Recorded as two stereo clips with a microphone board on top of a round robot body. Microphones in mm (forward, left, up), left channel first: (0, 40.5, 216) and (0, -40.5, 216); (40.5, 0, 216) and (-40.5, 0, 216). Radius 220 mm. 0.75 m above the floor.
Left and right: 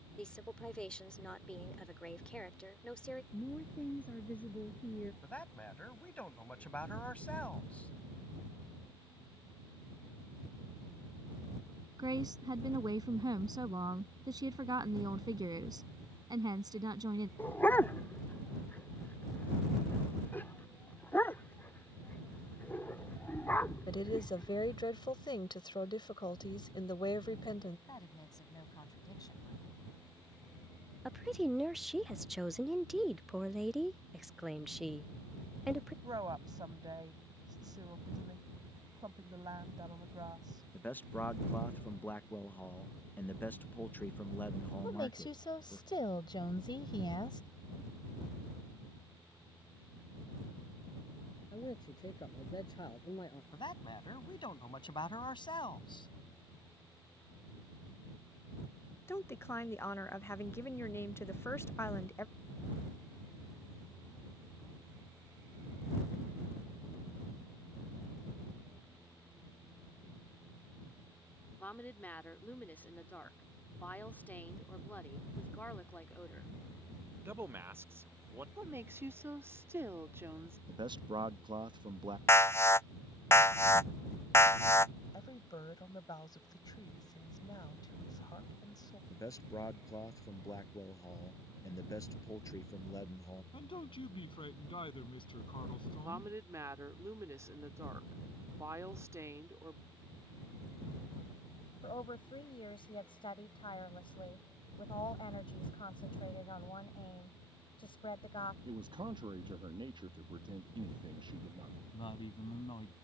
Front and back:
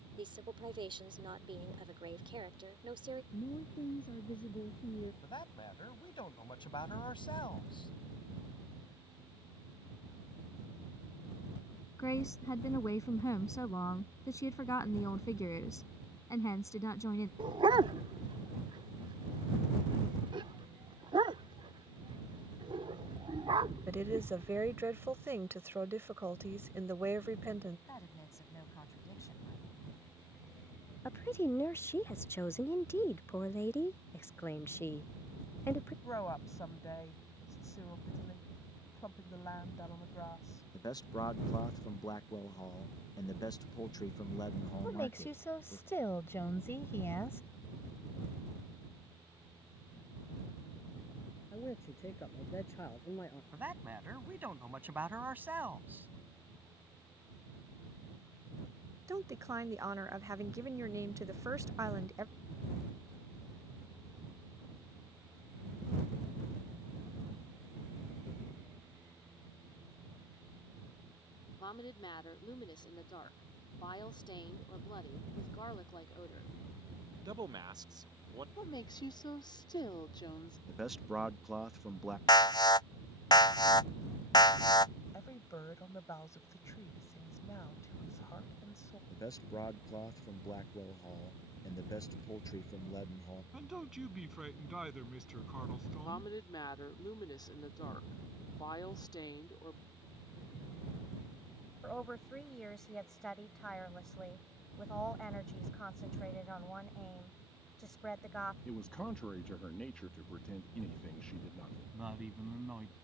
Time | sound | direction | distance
0.2 | a woman speaking | 170° left | ?
3.3 | a woman speaking | 20° left | ?
5.2 | a man speaking | 15° left | ?
12.0 | a woman speaking | 50° right | ?
17.4 | a dog barking | 160° left | ?
23.9 | a woman speaking | 120° left | ?
27.9 | a woman speaking | 50° left | ?
31.1 | a woman speaking | 5° right | ?
36.0 | a woman speaking | 50° right | ?
40.7 | a man speaking | 25° left | ?
44.8 | a woman speaking | 60° left | ?
51.5 | a man speaking | 55° left | ?
53.5 | a man speaking | 110° left | ?
59.1 | a woman speaking | 140° left | ?
71.6 | a woman speaking | 20° left | ?
77.2 | a man speaking | 150° right | ?
78.6 | a woman speaking | 30° right | ?
80.7 | a man speaking | 95° right | ?
82.3 | an alarm | 30° left | ?
85.1 | a woman speaking | 55° left | ?
89.1 | a man speaking | 45° left | ?
93.5 | a man speaking | 95° left | ?
96.0 | a woman speaking | 35° right | ?
101.8 | a woman speaking | 85° left | ?
108.7 | a man speaking | 80° right | ?
111.9 | a man speaking | 100° left | ?